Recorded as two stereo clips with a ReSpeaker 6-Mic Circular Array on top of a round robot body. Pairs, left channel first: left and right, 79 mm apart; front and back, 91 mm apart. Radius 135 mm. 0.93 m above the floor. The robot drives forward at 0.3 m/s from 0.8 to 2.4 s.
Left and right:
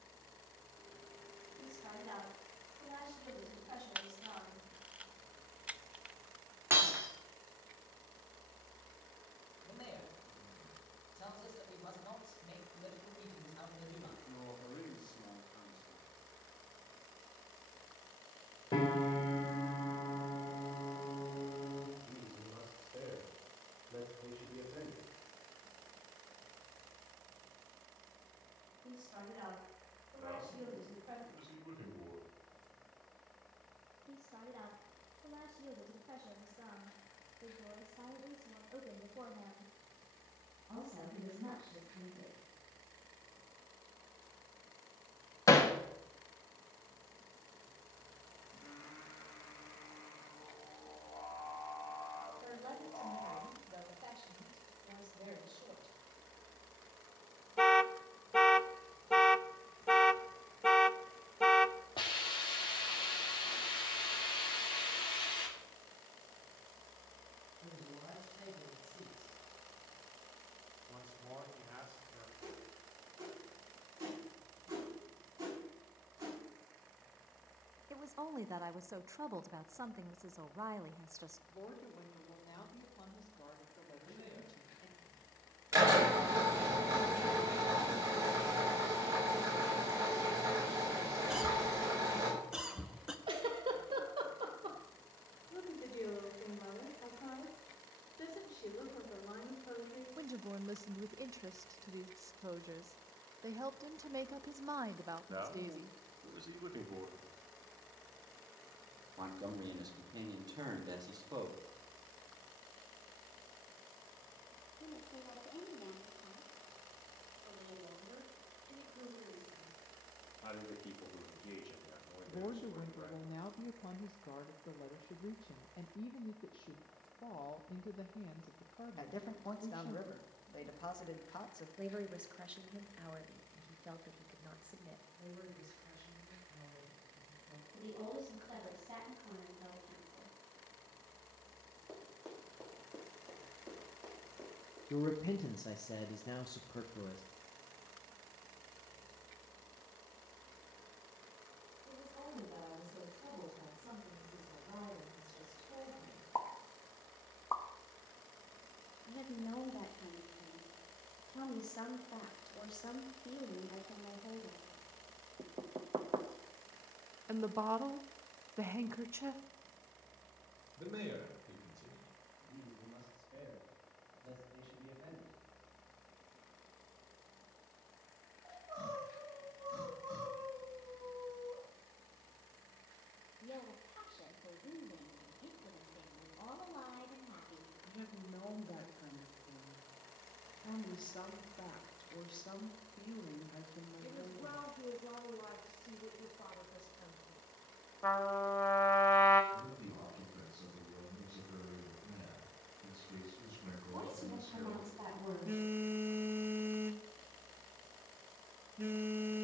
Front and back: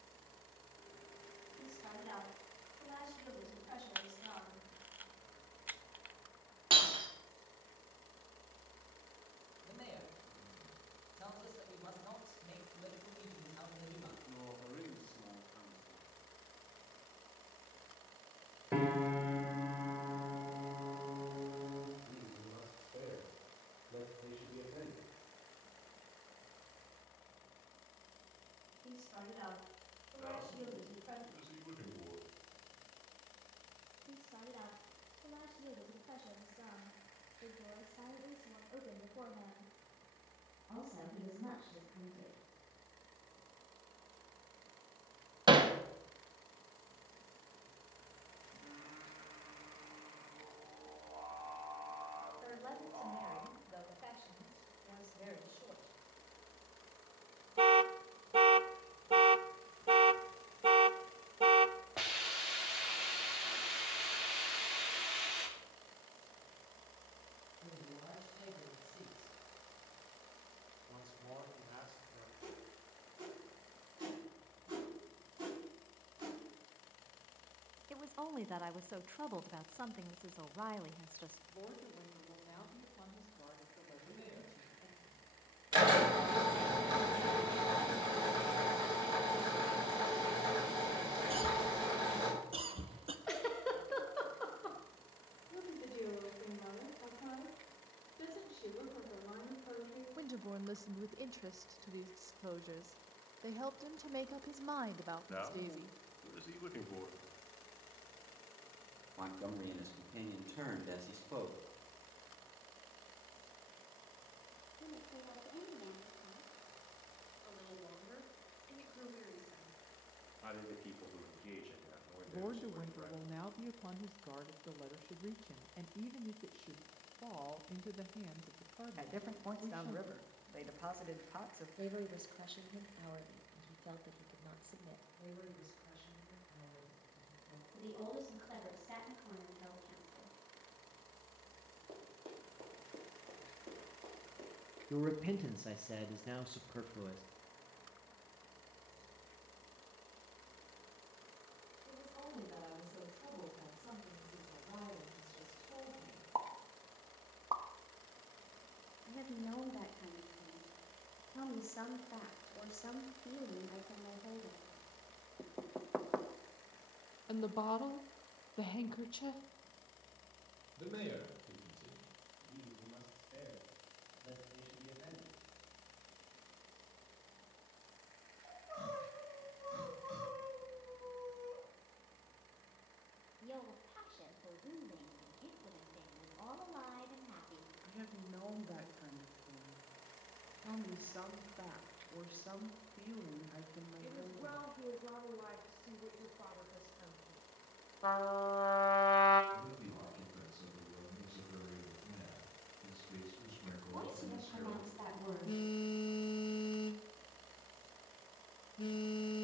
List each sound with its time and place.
1.6 s a woman speaking: 130° right, 10 m
4.0 s a camera shutter: 140° right, 0.6 m
6.7 s breaking glass: 150° right, 1.6 m
9.6 s a man speaking: 110° left, 4.5 m
14.2 s a man speaking: 75° left, 2.5 m
18.7 s a piano: 110° left, 3 m
22.0 s a man speaking: 155° right, 4.5 m
28.8 s a woman speaking: 120° right, 6 m
30.2 s a man speaking: 110° right, 6 m
34.1 s a woman speaking: 135° right, 2 m
40.7 s a woman speaking: 130° right, 6.5 m
45.5 s hammering: 140° left, 1.2 m
48.5 s singing: 140° left, 1.6 m
52.4 s a woman speaking: 110° right, 4 m
57.6 s an alarm: 175° left, 0.5 m
62.0 s a hiss: 95° left, 3 m
67.6 s a man speaking: 145° right, 7 m
70.9 s a man speaking: 160° right, 3.5 m
72.4 s a whoosh: 135° right, 7 m
77.9 s a woman speaking: 115° right, 0.7 m
81.5 s a woman speaking: 55° left, 2.5 m
84.0 s a man speaking: 130° right, 7 m
85.7 s a drill: 140° right, 6 m
91.3 s a cough: 170° right, 1.3 m
93.3 s a giggle: 85° right, 1.5 m
95.5 s a woman speaking: 55° left, 4 m
100.2 s a woman speaking: 130° right, 0.7 m
105.3 s a man speaking: 70° right, 1.8 m
109.2 s a man speaking: 120° right, 2.5 m
114.8 s a woman speaking: 45° left, 3 m
117.4 s a woman speaking: 80° right, 2.5 m
120.4 s a man speaking: 85° left, 2 m
122.3 s a woman speaking: 95° left, 0.8 m
129.0 s a man speaking: 110° left, 1.6 m
131.8 s a woman speaking: 165° right, 1.6 m
135.2 s a woman speaking: 145° right, 6.5 m
137.7 s a woman speaking: 130° right, 8.5 m
141.9 s running footsteps: straight behind, 3.5 m; by 144.8 s 150° right, 5 m
144.9 s a man speaking: 105° left, 1.0 m
151.8 s a woman speaking: 130° right, 9.5 m
156.3 s a pop: 150° left, 1.2 m
159.1 s a woman speaking: 60° left, 2 m
165.4 s knocking: 95° right, 0.9 m
167.3 s a woman speaking: 30° right, 0.8 m
170.8 s a man speaking: 135° right, 4.5 m
172.4 s a man speaking: 120° right, 7 m
178.4 s crying: 130° right, 7.5 m
183.4 s a woman speaking: 100° left, 1.6 m
187.8 s a woman speaking: 110° left, 1.8 m
194.0 s a woman speaking: 105° left, 1.9 m
198.0 s a trumpet: 30° left, 2 m
199.5 s a man speaking: 130° right, 8 m
203.9 s a woman speaking: 135° right, 8.5 m
205.4 s a phone buzzing: 30° right, 0.7 m